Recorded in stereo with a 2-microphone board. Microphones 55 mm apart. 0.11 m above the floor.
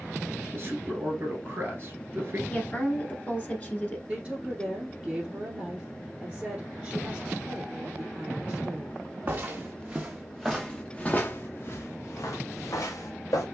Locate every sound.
0.5 s a man speaking: 40° right (ahead or behind), 1.5 m
2.5 s a woman speaking: 30° left (ahead or behind), 1.1 m
4.1 s a woman speaking: 25° right (ahead or behind), 1.8 m
9.3 s footsteps: 35° right (ahead or behind), 1.4 m; by 13.4 s 85° left, 1.7 m